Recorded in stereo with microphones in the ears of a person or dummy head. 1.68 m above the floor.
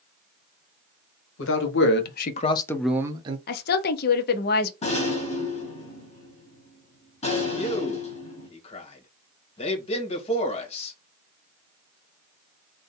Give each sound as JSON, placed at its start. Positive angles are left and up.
{"t": 1.4, "sound": "a man speaking", "side_deg": 80, "distance_m": 1.6}
{"t": 3.5, "sound": "a woman speaking", "side_deg": 60, "distance_m": 0.9}
{"t": 4.8, "sound": "a rattle", "side_deg": 30, "distance_m": 1.5}
{"t": 7.5, "sound": "a man speaking", "side_deg": 40, "distance_m": 2.0}